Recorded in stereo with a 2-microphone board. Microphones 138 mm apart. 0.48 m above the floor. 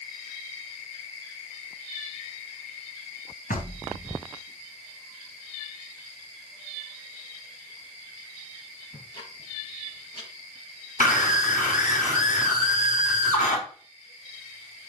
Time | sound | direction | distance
3.5 | knocking | 80° left | 2.0 m
8.9 | ticking | 35° left (ahead or behind) | 7.5 m
11.0 | a scream | 70° left (ahead or behind) | 4 m